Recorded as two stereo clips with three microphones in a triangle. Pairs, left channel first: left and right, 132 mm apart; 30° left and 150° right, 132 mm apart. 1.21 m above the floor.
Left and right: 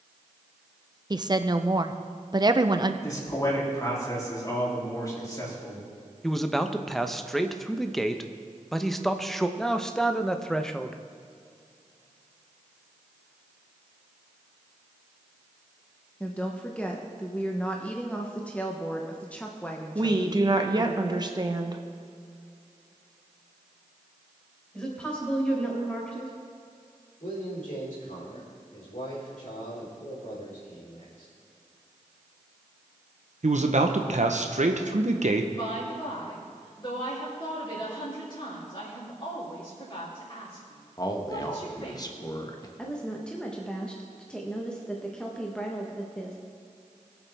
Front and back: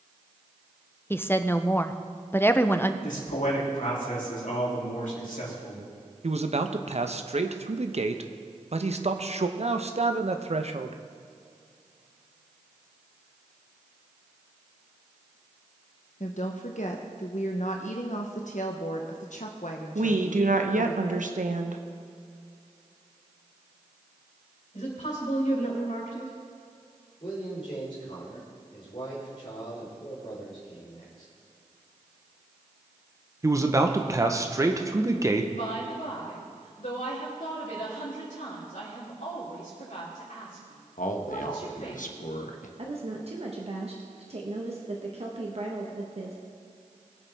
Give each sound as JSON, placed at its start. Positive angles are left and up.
{"t": 1.1, "sound": "a woman speaking", "azimuth_deg": -40, "distance_m": 0.6}
{"t": 3.0, "sound": "a man speaking", "azimuth_deg": 30, "distance_m": 3.0}
{"t": 6.2, "sound": "a man speaking", "azimuth_deg": 180, "distance_m": 0.7}
{"t": 9.6, "sound": "a man speaking", "azimuth_deg": 175, "distance_m": 0.7}
{"t": 16.2, "sound": "a woman speaking", "azimuth_deg": 10, "distance_m": 0.9}
{"t": 19.9, "sound": "a woman speaking", "azimuth_deg": -145, "distance_m": 1.0}
{"t": 24.7, "sound": "a woman speaking", "azimuth_deg": 10, "distance_m": 4.0}
{"t": 27.2, "sound": "a man speaking", "azimuth_deg": 70, "distance_m": 4.0}
{"t": 33.4, "sound": "a man speaking", "azimuth_deg": -85, "distance_m": 0.9}
{"t": 35.5, "sound": "a woman speaking", "azimuth_deg": 40, "distance_m": 3.5}
{"t": 41.0, "sound": "a man speaking", "azimuth_deg": 30, "distance_m": 1.2}
{"t": 42.8, "sound": "a woman speaking", "azimuth_deg": 175, "distance_m": 1.2}